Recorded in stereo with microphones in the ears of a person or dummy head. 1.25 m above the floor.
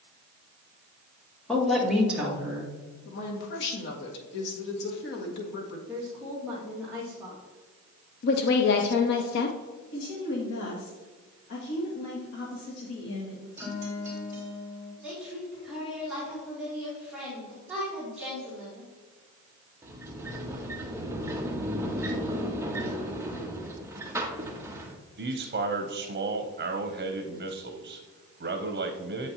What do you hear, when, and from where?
1.5 s a woman speaking: 10° left (ahead or behind), 1.7 m; by 2.7 s 10° right (ahead or behind), 2 m
3.0 s a woman speaking: 70° left (ahead or behind), 1.7 m
5.9 s a woman speaking: 5° right (ahead or behind), 1.9 m
8.2 s a woman speaking: 60° left (ahead or behind), 0.6 m
9.9 s a woman speaking: 70° left (ahead or behind), 1.8 m
13.6 s a guitar: 5° right (ahead or behind), 3 m
15.0 s a woman speaking: centre (ahead or behind), 3 m
19.8 s a sliding door: 10° right (ahead or behind), 0.7 m
25.2 s a man speaking: 40° right (ahead or behind), 0.5 m